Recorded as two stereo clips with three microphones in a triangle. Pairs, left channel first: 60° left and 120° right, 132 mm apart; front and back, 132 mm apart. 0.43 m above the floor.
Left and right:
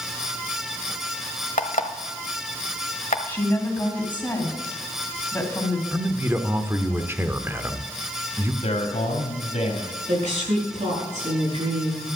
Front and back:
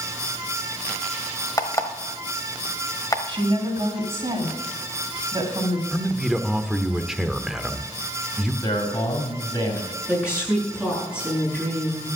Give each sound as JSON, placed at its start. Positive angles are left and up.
{"t": 1.6, "sound": "an alarm clock", "azimuth_deg": 60, "distance_m": 1.2}
{"t": 3.3, "sound": "a woman speaking", "azimuth_deg": 135, "distance_m": 3.5}
{"t": 5.9, "sound": "a man speaking", "azimuth_deg": -105, "distance_m": 0.8}
{"t": 8.6, "sound": "a man speaking", "azimuth_deg": 55, "distance_m": 2.5}
{"t": 10.1, "sound": "a woman speaking", "azimuth_deg": -95, "distance_m": 6.5}